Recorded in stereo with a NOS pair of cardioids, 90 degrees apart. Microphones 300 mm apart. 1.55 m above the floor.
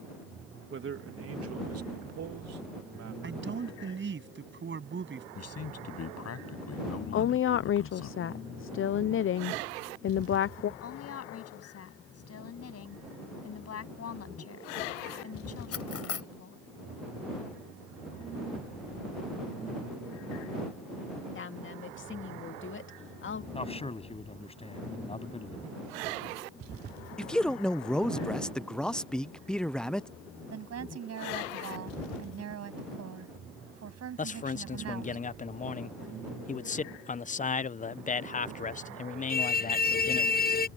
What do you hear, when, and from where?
0.7 s a man speaking: 40° right; by 4.2 s 80° right
3.2 s a man speaking: 40° right
5.3 s a man speaking: 55° left
7.1 s a woman speaking: 45° left
10.8 s a woman speaking: 55° left
15.7 s cutlery clinking: 55° left
21.4 s a woman speaking: 45° left
23.5 s a man speaking: 20° left
27.2 s a man speaking: 5° left
30.5 s a woman speaking: 60° right
34.2 s a man speaking: 25° left
39.3 s a car horn: 30° left